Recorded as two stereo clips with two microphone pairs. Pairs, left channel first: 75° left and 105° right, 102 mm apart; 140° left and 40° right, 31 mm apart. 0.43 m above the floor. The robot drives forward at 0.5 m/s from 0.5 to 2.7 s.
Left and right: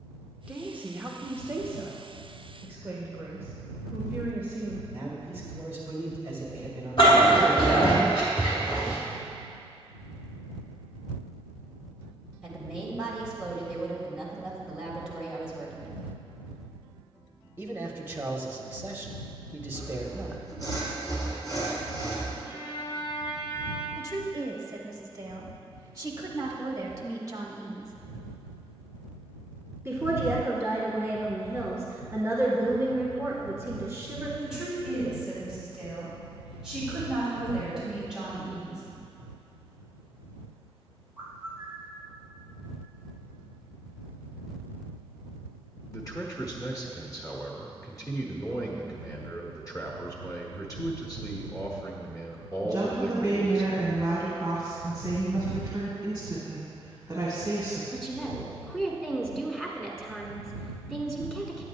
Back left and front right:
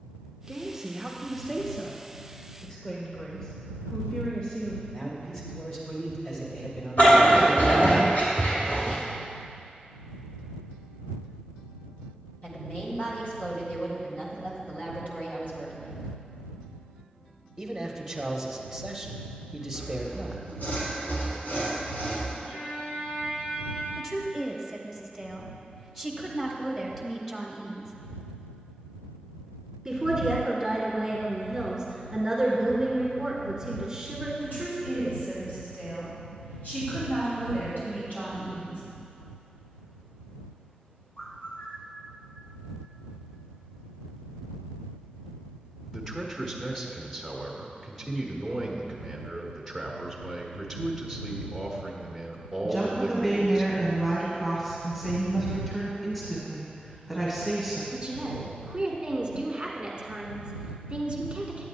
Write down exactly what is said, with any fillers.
Daisy, how can you say so? Exclaimed Grace, who, fearing a scene of Now the pieces were as freely as if they had been on the floor. Had the main body exploded, there would have been nothing left in the laboratory I was working in. Even after Charles's succession, he despaired not. The truth is, said Missus Dale, she could not go there to meet John Eames. Before the echo died away among the hills, another booming report would seem to shiver. The truth is, said Missus Dale, she could not go there to meet John Eames. The treacherous Mexicans, however, continued annoying the commander of the trappers by gratuitously offering the men all Jump the liquor. Jump the bay mare and ride across and say he must return instantly. That I say so. But you know, queer things do happen at times. Things you can't account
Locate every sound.
0.5 s a woman speaking: 50° right, 0.8 m; by 4.7 s 165° right, 1.2 m
4.8 s a man speaking: 165° right, 2.5 m
7.0 s a dog barking: 115° left, 2.5 m
12.4 s a woman speaking: 170° left, 1.9 m
17.6 s a man speaking: 110° right, 0.8 m
19.7 s sawing: 125° left, 2.0 m
22.4 s a violin: 115° left, 3 m
24.0 s a woman speaking: 140° right, 1.1 m
29.9 s a woman speaking: 95° right, 1.3 m
34.4 s a woman speaking: 170° left, 2.5 m
41.2 s a bird: 170° right, 0.9 m
45.9 s a man speaking: 80° left, 1.0 m
52.6 s a woman speaking: 135° right, 1.4 m
57.9 s a woman speaking: straight ahead, 1.0 m